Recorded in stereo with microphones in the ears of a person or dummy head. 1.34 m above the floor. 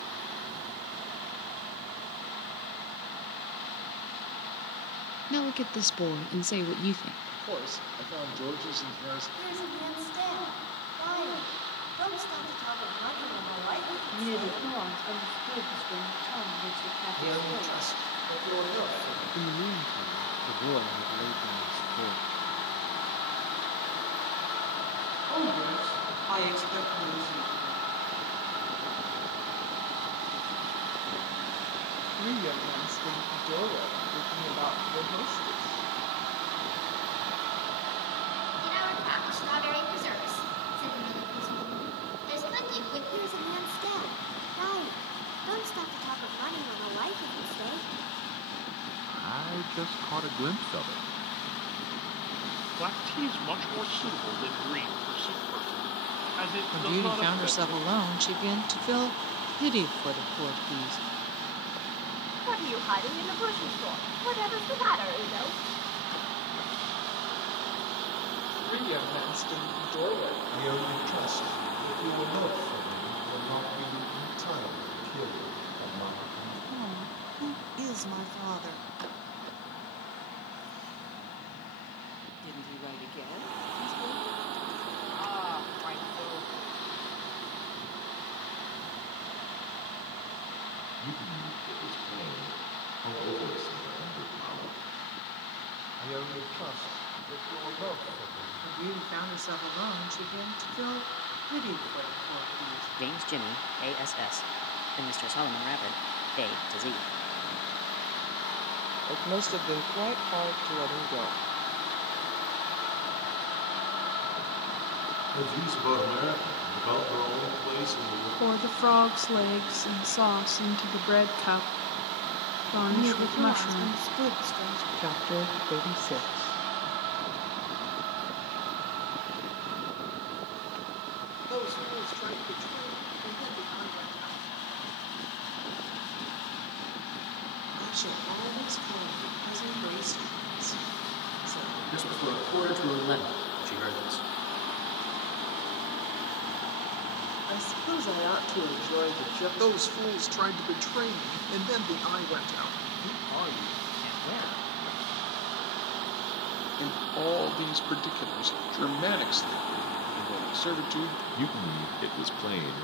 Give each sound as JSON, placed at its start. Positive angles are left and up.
{"t": 5.3, "sound": "a woman speaking", "side_deg": 45, "distance_m": 0.8}
{"t": 7.3, "sound": "a man speaking", "side_deg": -30, "distance_m": 3.0}
{"t": 9.4, "sound": "a woman speaking", "side_deg": -55, "distance_m": 7.5}
{"t": 14.1, "sound": "a woman speaking", "side_deg": 5, "distance_m": 3.5}
{"t": 17.2, "sound": "a man speaking", "side_deg": -90, "distance_m": 4.5}
{"t": 19.4, "sound": "a man speaking", "side_deg": 75, "distance_m": 0.6}
{"t": 25.3, "sound": "a woman speaking", "side_deg": -20, "distance_m": 9.0}
{"t": 32.2, "sound": "a woman speaking", "side_deg": -40, "distance_m": 1.7}
{"t": 38.6, "sound": "a woman speaking", "side_deg": -65, "distance_m": 9.0}
{"t": 43.1, "sound": "a woman speaking", "side_deg": -65, "distance_m": 2.5}
{"t": 49.1, "sound": "a man speaking", "side_deg": -20, "distance_m": 0.6}
{"t": 52.8, "sound": "a man speaking", "side_deg": -5, "distance_m": 1.5}
{"t": 56.7, "sound": "a woman speaking", "side_deg": -30, "distance_m": 0.5}
{"t": 62.5, "sound": "a woman speaking", "side_deg": -10, "distance_m": 2.0}
{"t": 68.6, "sound": "a woman speaking", "side_deg": 30, "distance_m": 4.0}
{"t": 70.5, "sound": "a man speaking", "side_deg": -60, "distance_m": 7.0}
{"t": 76.7, "sound": "a woman speaking", "side_deg": -55, "distance_m": 1.6}
{"t": 82.4, "sound": "a woman speaking", "side_deg": 35, "distance_m": 1.6}
{"t": 85.1, "sound": "a woman speaking", "side_deg": 10, "distance_m": 3.5}
{"t": 91.0, "sound": "a man speaking", "side_deg": 35, "distance_m": 8.5}
{"t": 96.0, "sound": "a man speaking", "side_deg": -10, "distance_m": 5.5}
{"t": 98.6, "sound": "a woman speaking", "side_deg": -65, "distance_m": 2.5}
{"t": 103.0, "sound": "a man speaking", "side_deg": 45, "distance_m": 0.6}
{"t": 109.1, "sound": "a woman speaking", "side_deg": -25, "distance_m": 0.5}
{"t": 115.3, "sound": "a man speaking", "side_deg": 80, "distance_m": 4.5}
{"t": 118.4, "sound": "a woman speaking", "side_deg": 85, "distance_m": 0.9}
{"t": 122.9, "sound": "a woman speaking", "side_deg": -75, "distance_m": 1.7}
{"t": 125.0, "sound": "a woman speaking", "side_deg": -15, "distance_m": 1.7}
{"t": 131.5, "sound": "a woman speaking", "side_deg": 35, "distance_m": 3.0}
{"t": 137.8, "sound": "a woman speaking", "side_deg": -75, "distance_m": 5.5}
{"t": 141.9, "sound": "a man speaking", "side_deg": 80, "distance_m": 3.5}
{"t": 147.5, "sound": "a woman speaking", "side_deg": 60, "distance_m": 2.5}
{"t": 149.6, "sound": "a woman speaking", "side_deg": -70, "distance_m": 1.1}
{"t": 153.0, "sound": "a man speaking", "side_deg": 60, "distance_m": 1.2}
{"t": 156.8, "sound": "a man speaking", "side_deg": 25, "distance_m": 1.6}
{"t": 161.3, "sound": "a man speaking", "side_deg": 55, "distance_m": 0.9}